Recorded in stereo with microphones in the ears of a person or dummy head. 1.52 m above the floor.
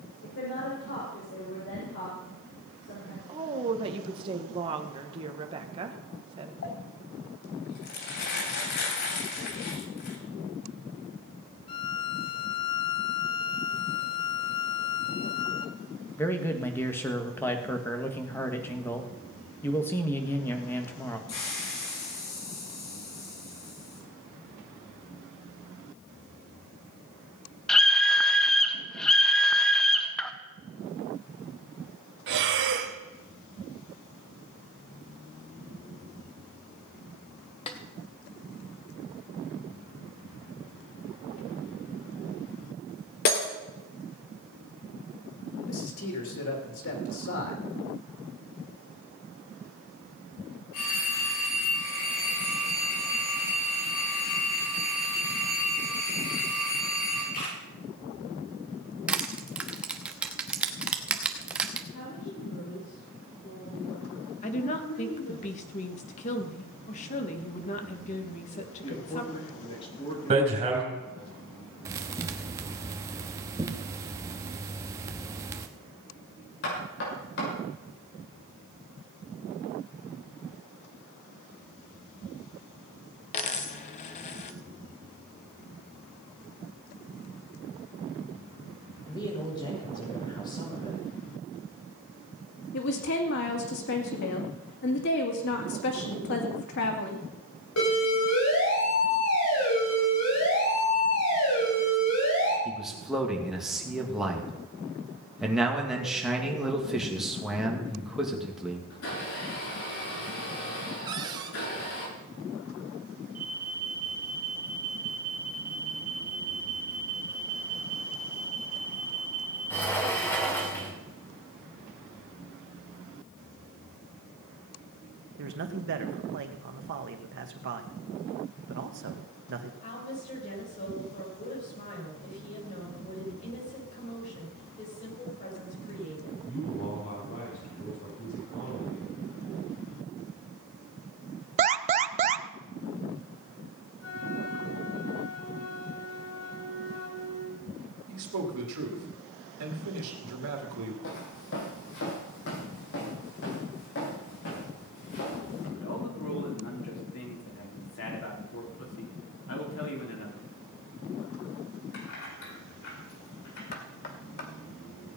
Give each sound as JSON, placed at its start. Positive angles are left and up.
{"t": 0.2, "sound": "a woman speaking", "side_deg": 60, "distance_m": 5.5}
{"t": 3.3, "sound": "a woman speaking", "side_deg": -30, "distance_m": 1.6}
{"t": 6.6, "sound": "crumpling", "side_deg": 55, "distance_m": 3.0}
{"t": 11.7, "sound": "a violin", "side_deg": 30, "distance_m": 0.9}
{"t": 16.2, "sound": "a man speaking", "side_deg": 10, "distance_m": 1.7}
{"t": 21.3, "sound": "a hiss", "side_deg": 80, "distance_m": 6.0}
{"t": 27.7, "sound": "a scream", "side_deg": 5, "distance_m": 0.9}
{"t": 32.3, "sound": "breathing", "side_deg": -55, "distance_m": 1.4}
{"t": 37.7, "sound": "a snare drum", "side_deg": 30, "distance_m": 1.2}
{"t": 43.2, "sound": "breaking glass", "side_deg": 50, "distance_m": 3.5}
{"t": 45.6, "sound": "a man speaking", "side_deg": 70, "distance_m": 3.0}
{"t": 50.7, "sound": "a phone ringing", "side_deg": 75, "distance_m": 7.5}
{"t": 57.3, "sound": "a camera shutter", "side_deg": 50, "distance_m": 8.0}
{"t": 59.1, "sound": "crushing", "side_deg": -10, "distance_m": 1.0}
{"t": 61.9, "sound": "a woman speaking", "side_deg": 80, "distance_m": 6.0}
{"t": 64.4, "sound": "a woman speaking", "side_deg": 35, "distance_m": 1.9}
{"t": 68.8, "sound": "a man speaking", "side_deg": 25, "distance_m": 3.0}
{"t": 70.3, "sound": "hammering", "side_deg": -30, "distance_m": 4.5}
{"t": 71.8, "sound": "a thud", "side_deg": -20, "distance_m": 1.0}
{"t": 76.6, "sound": "knocking", "side_deg": 60, "distance_m": 6.5}
{"t": 83.3, "sound": "a dropped coin", "side_deg": 35, "distance_m": 0.9}
{"t": 89.1, "sound": "a woman speaking", "side_deg": 25, "distance_m": 5.5}
{"t": 92.7, "sound": "a woman speaking", "side_deg": 60, "distance_m": 2.0}
{"t": 97.8, "sound": "a siren", "side_deg": 85, "distance_m": 8.5}
{"t": 102.7, "sound": "a man speaking", "side_deg": -5, "distance_m": 2.5}
{"t": 108.9, "sound": "a blender", "side_deg": 80, "distance_m": 9.5}
{"t": 111.1, "sound": "a cupboard door", "side_deg": -25, "distance_m": 1.4}
{"t": 113.3, "sound": "an alarm", "side_deg": -75, "distance_m": 2.5}
{"t": 119.7, "sound": "a sliding door", "side_deg": 10, "distance_m": 2.5}
{"t": 125.4, "sound": "a man speaking", "side_deg": -55, "distance_m": 1.5}
{"t": 129.8, "sound": "a woman speaking", "side_deg": 35, "distance_m": 6.5}
{"t": 136.4, "sound": "a man speaking", "side_deg": 40, "distance_m": 7.5}
{"t": 141.6, "sound": "an alarm", "side_deg": -30, "distance_m": 0.6}
{"t": 144.0, "sound": "a flute", "side_deg": 75, "distance_m": 4.5}
{"t": 148.1, "sound": "a man speaking", "side_deg": -80, "distance_m": 2.0}
{"t": 151.0, "sound": "footsteps", "side_deg": 65, "distance_m": 4.0}
{"t": 155.8, "sound": "a man speaking", "side_deg": 75, "distance_m": 4.0}
{"t": 161.9, "sound": "keys jangling", "side_deg": 80, "distance_m": 4.5}
{"t": 163.7, "sound": "knocking", "side_deg": 50, "distance_m": 2.0}